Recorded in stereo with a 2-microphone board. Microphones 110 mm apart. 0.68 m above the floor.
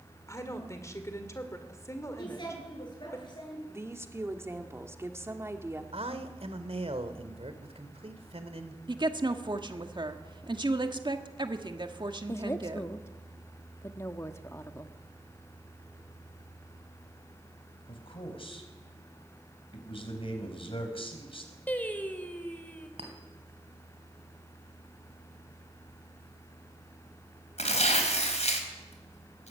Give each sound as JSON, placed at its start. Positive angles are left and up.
{"t": 0.3, "sound": "a woman speaking", "side_deg": 25, "distance_m": 2.0}
{"t": 2.2, "sound": "a woman speaking", "side_deg": 40, "distance_m": 9.5}
{"t": 3.7, "sound": "a woman speaking", "side_deg": -25, "distance_m": 1.9}
{"t": 5.9, "sound": "a man speaking", "side_deg": -60, "distance_m": 2.5}
{"t": 8.9, "sound": "a woman speaking", "side_deg": -45, "distance_m": 1.6}
{"t": 12.3, "sound": "a woman speaking", "side_deg": 25, "distance_m": 1.3}
{"t": 17.9, "sound": "a man speaking", "side_deg": 50, "distance_m": 4.5}
{"t": 21.7, "sound": "singing", "side_deg": 15, "distance_m": 1.9}
{"t": 23.0, "sound": "a clink", "side_deg": -60, "distance_m": 3.0}
{"t": 27.6, "sound": "tearing paper", "side_deg": 75, "distance_m": 3.5}